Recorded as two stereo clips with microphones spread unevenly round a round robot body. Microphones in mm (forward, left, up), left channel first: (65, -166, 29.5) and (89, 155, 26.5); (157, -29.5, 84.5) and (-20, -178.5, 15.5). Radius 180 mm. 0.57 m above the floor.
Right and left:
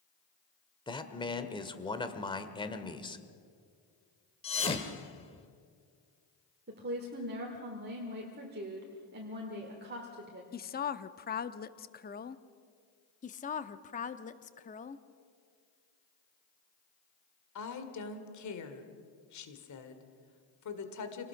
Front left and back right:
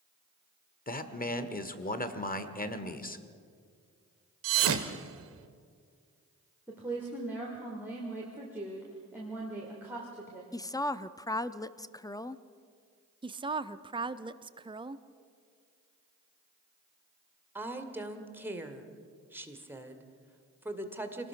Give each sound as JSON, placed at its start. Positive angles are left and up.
{"t": 0.9, "sound": "a man speaking", "azimuth_deg": -20, "distance_m": 1.7}
{"t": 4.4, "sound": "a thud", "azimuth_deg": -170, "distance_m": 0.9}
{"t": 6.7, "sound": "a woman speaking", "azimuth_deg": 145, "distance_m": 1.5}
{"t": 10.5, "sound": "a woman speaking", "azimuth_deg": -50, "distance_m": 0.8}
{"t": 13.2, "sound": "a woman speaking", "azimuth_deg": -145, "distance_m": 0.7}
{"t": 17.6, "sound": "a woman speaking", "azimuth_deg": -65, "distance_m": 2.0}